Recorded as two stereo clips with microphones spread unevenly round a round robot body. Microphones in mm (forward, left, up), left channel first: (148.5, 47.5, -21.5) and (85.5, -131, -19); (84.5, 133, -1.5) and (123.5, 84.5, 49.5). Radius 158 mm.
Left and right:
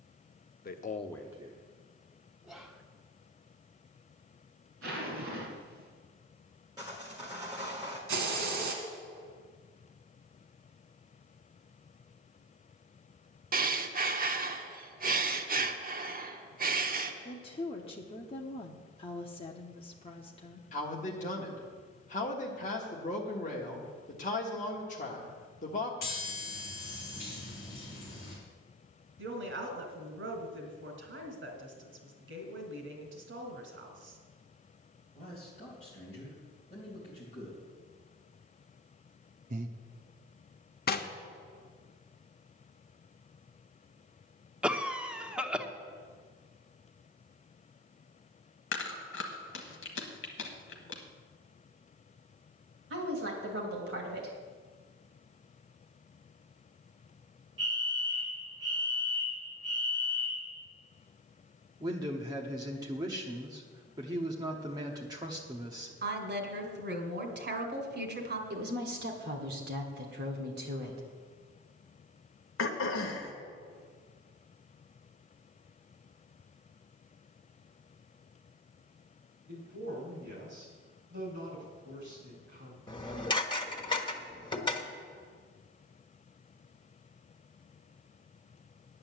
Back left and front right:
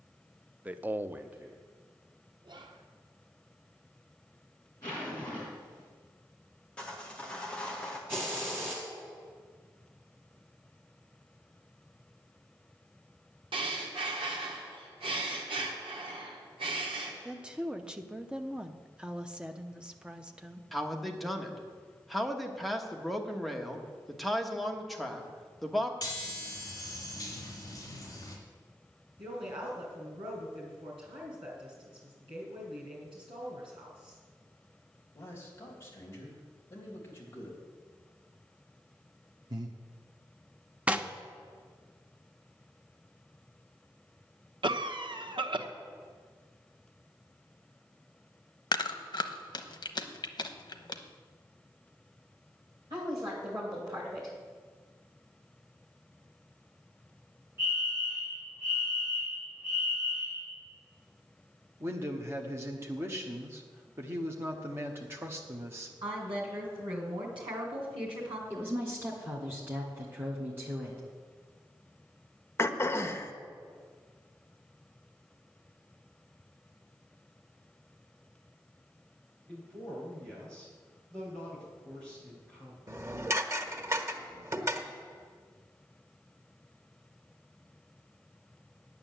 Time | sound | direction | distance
0.7 | a man speaking | 45° left | 0.9 m
2.4 | whispering | 20° right | 1.7 m
4.8 | a zipper | 160° right | 2.5 m
6.8 | sawing | 175° left | 1.1 m
8.1 | a hiss | 130° right | 1.7 m
13.5 | breathing | 70° right | 0.9 m
17.2 | a woman speaking | 100° left | 0.7 m
20.7 | a man speaking | 100° left | 1.4 m
26.0 | a chime | 135° left | 3.5 m
29.2 | a woman speaking | 95° right | 2.5 m
35.1 | a man speaking | 140° left | 3 m
39.5 | breathing | 110° right | 0.7 m
40.9 | knocking | 40° left | 1.0 m
44.6 | a cough | 25° right | 1.2 m
48.7 | chewing | 110° left | 1.0 m
52.9 | a woman speaking | 130° right | 2.5 m
57.6 | a fire alarm | 140° right | 4.5 m
61.8 | a man speaking | 155° right | 0.9 m
66.0 | a woman speaking | 85° right | 2 m
68.5 | a woman speaking | 145° right | 1.6 m
72.6 | throat clearing | 95° left | 1.1 m
79.5 | a man speaking | 165° right | 3.5 m
82.9 | dishes clattering | 5° left | 1.5 m